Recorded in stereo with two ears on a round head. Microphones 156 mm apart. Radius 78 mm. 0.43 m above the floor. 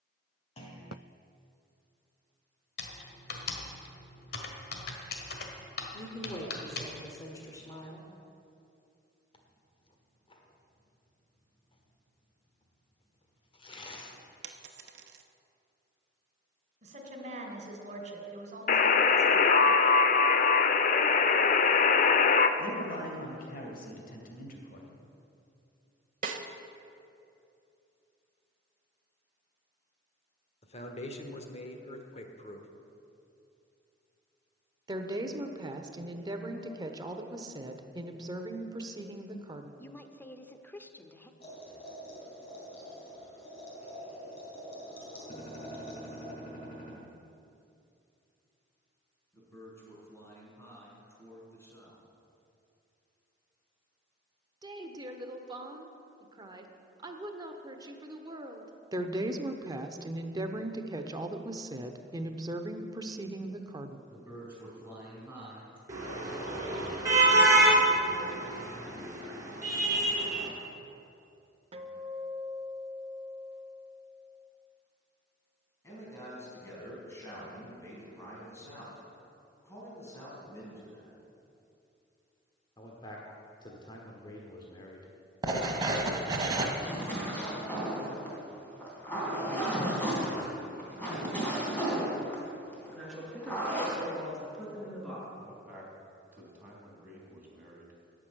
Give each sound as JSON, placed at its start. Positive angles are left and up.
{"t": 0.6, "sound": "a clunk", "side_deg": 35, "distance_m": 3.0}
{"t": 2.8, "sound": "typing on a keyboard", "side_deg": 60, "distance_m": 1.6}
{"t": 5.9, "sound": "a woman speaking", "side_deg": 20, "distance_m": 1.5}
{"t": 9.3, "sound": "tearing paper", "side_deg": 30, "distance_m": 1.5}
{"t": 14.4, "sound": "a dropped coin", "side_deg": -65, "distance_m": 1.1}
{"t": 16.8, "sound": "a woman speaking", "side_deg": -40, "distance_m": 2.0}
{"t": 18.7, "sound": "a buzzer", "side_deg": 50, "distance_m": 0.7}
{"t": 22.6, "sound": "a man speaking", "side_deg": 55, "distance_m": 2.5}
{"t": 26.2, "sound": "a snare drum", "side_deg": -45, "distance_m": 1.0}
{"t": 30.6, "sound": "a man speaking", "side_deg": 35, "distance_m": 1.3}
{"t": 34.9, "sound": "a woman speaking", "side_deg": -25, "distance_m": 1.0}
{"t": 39.8, "sound": "a woman speaking", "side_deg": 10, "distance_m": 0.7}
{"t": 41.4, "sound": "boiling", "side_deg": 35, "distance_m": 4.0}
{"t": 45.3, "sound": "a gunshot", "side_deg": 50, "distance_m": 3.5}
{"t": 49.3, "sound": "a man speaking", "side_deg": 15, "distance_m": 4.0}
{"t": 54.6, "sound": "a woman speaking", "side_deg": -25, "distance_m": 1.1}
{"t": 58.9, "sound": "a woman speaking", "side_deg": -25, "distance_m": 0.8}
{"t": 64.1, "sound": "a man speaking", "side_deg": -10, "distance_m": 5.5}
{"t": 65.9, "sound": "a car horn", "side_deg": -20, "distance_m": 3.0}
{"t": 71.7, "sound": "a guitar", "side_deg": -35, "distance_m": 1.0}
{"t": 75.8, "sound": "a man speaking", "side_deg": 15, "distance_m": 4.0}
{"t": 82.8, "sound": "a man speaking", "side_deg": 25, "distance_m": 1.4}
{"t": 85.4, "sound": "writing", "side_deg": -25, "distance_m": 1.5}
{"t": 86.8, "sound": "a zipper", "side_deg": 10, "distance_m": 3.0}
{"t": 92.9, "sound": "a woman speaking", "side_deg": 5, "distance_m": 5.0}
{"t": 95.4, "sound": "a man speaking", "side_deg": -10, "distance_m": 3.5}